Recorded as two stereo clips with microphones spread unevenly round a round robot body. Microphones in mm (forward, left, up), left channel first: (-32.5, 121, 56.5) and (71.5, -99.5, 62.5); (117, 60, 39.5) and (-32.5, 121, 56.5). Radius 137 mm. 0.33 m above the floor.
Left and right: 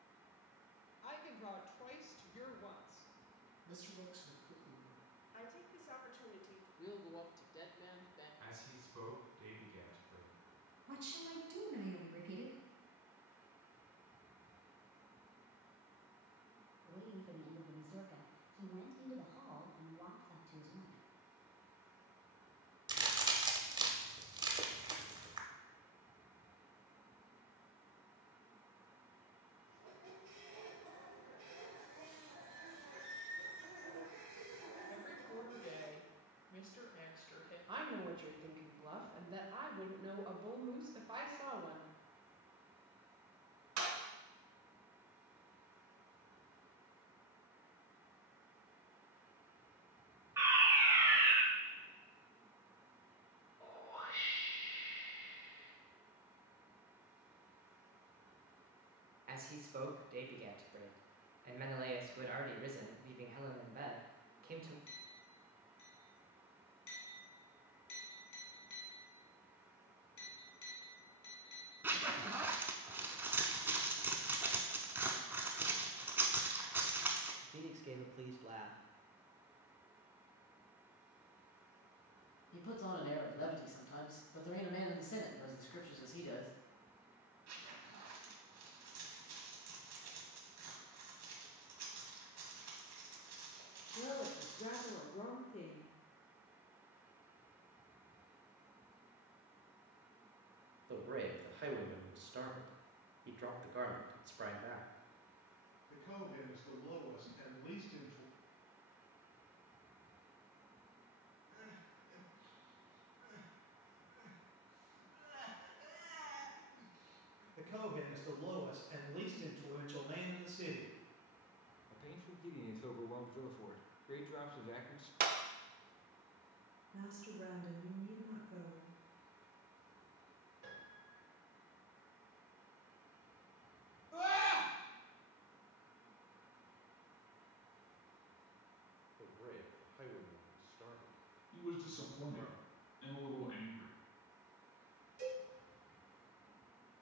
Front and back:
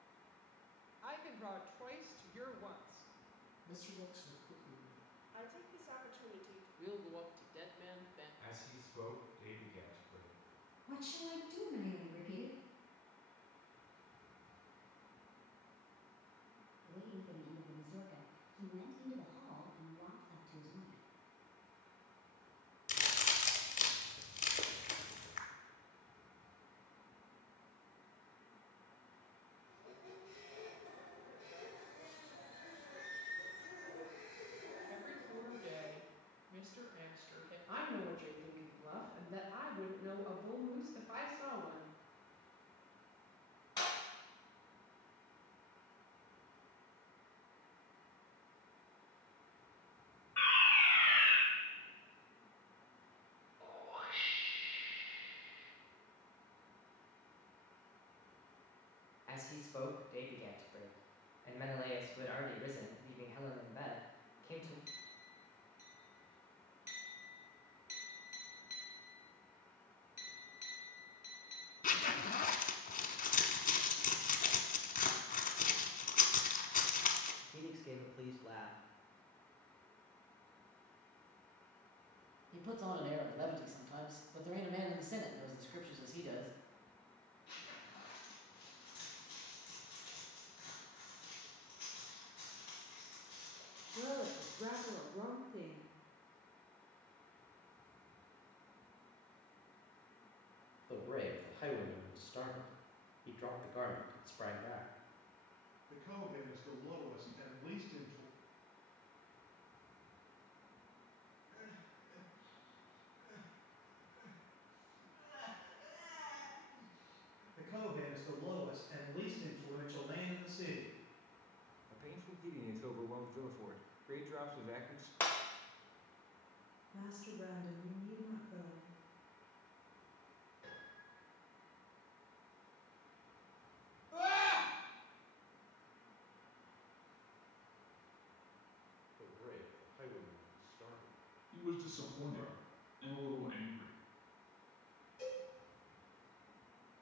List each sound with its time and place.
1.0 s a woman speaking: 75° left, 1.0 m
3.6 s a man speaking: 70° right, 2.0 m
5.3 s a woman speaking: 135° left, 1.0 m
6.8 s a woman speaking: 80° left, 0.8 m
8.4 s a man speaking: 60° right, 3 m
10.9 s a woman speaking: 105° right, 2 m
16.9 s a woman speaking: 145° right, 2 m
22.9 s a crack: 5° left, 0.8 m
29.7 s a squeak: 55° right, 1.7 m
34.9 s a woman speaking: 160° left, 1.5 m
37.7 s a woman speaking: 130° right, 1.3 m
43.8 s a clap: 95° right, 3 m
50.4 s a fire alarm: 5° right, 1.9 m
53.6 s a whoosh: 65° left, 1.3 m
59.3 s a man speaking: 75° right, 1.2 m
64.9 s a clink: 90° left, 3 m
71.8 s a zipper: 15° left, 0.7 m
77.4 s a man speaking: 100° right, 0.9 m
82.5 s a man speaking: 125° left, 1.9 m
87.5 s a zipper: 85° right, 1.4 m
94.0 s a woman speaking: 115° left, 0.9 m
100.9 s a man speaking: 60° right, 1.3 m
105.9 s a man speaking: 120° left, 3.5 m
107.2 s a whoosh: 110° right, 2.5 m
111.5 s crying: 80° right, 1.7 m
117.6 s a man speaking: 125° right, 1.9 m
121.9 s a man speaking: 95° left, 0.8 m
125.2 s a clap: 85° right, 0.8 m
126.9 s a woman speaking: 95° right, 1.7 m
130.6 s a piano: 70° right, 2.5 m
134.1 s a scream: 45° left, 1.5 m
139.2 s a man speaking: 140° right, 1.1 m
141.5 s a man speaking: 125° left, 2.5 m
145.2 s a cowbell: 115° right, 2.5 m